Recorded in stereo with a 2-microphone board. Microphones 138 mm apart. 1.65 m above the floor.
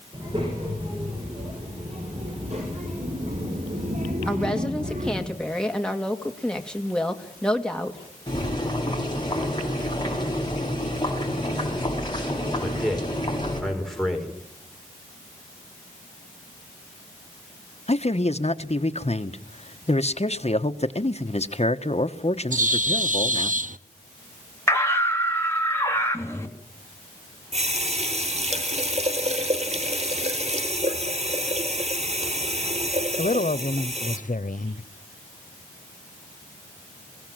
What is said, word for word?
Our residents at Canterbury and our local connection will, no doubt, but did, I'm afraid. I fear he is not to be reclaimed. There is scarcely a hope that anything of his character or fortunes is repairable now. The little old woman was very angry.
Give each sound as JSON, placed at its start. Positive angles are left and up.
{"t": 0.1, "sound": "a child speaking", "side_deg": -40, "distance_m": 6.5}
{"t": 4.3, "sound": "a woman speaking", "side_deg": 5, "distance_m": 2.0}
{"t": 8.3, "sound": "boiling", "side_deg": 30, "distance_m": 7.0}
{"t": 12.6, "sound": "a man speaking", "side_deg": 0, "distance_m": 5.0}
{"t": 17.9, "sound": "a man speaking", "side_deg": 50, "distance_m": 1.1}
{"t": 22.5, "sound": "a bird", "side_deg": -70, "distance_m": 0.6}
{"t": 24.7, "sound": "a scream", "side_deg": 20, "distance_m": 3.0}
{"t": 27.5, "sound": "a running tap", "side_deg": -55, "distance_m": 3.5}
{"t": 33.2, "sound": "a woman speaking", "side_deg": 75, "distance_m": 0.8}